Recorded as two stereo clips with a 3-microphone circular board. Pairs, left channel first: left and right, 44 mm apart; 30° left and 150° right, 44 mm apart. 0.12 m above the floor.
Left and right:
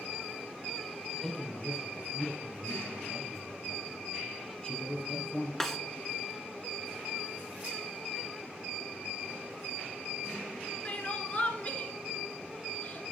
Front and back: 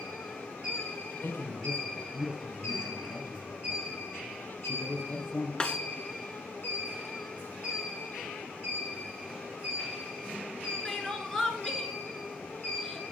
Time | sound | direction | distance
1.2 | a man speaking | 15° left | 3.5 m
5.6 | a snare drum | 20° left | 0.7 m
10.8 | crying | 90° left | 1.1 m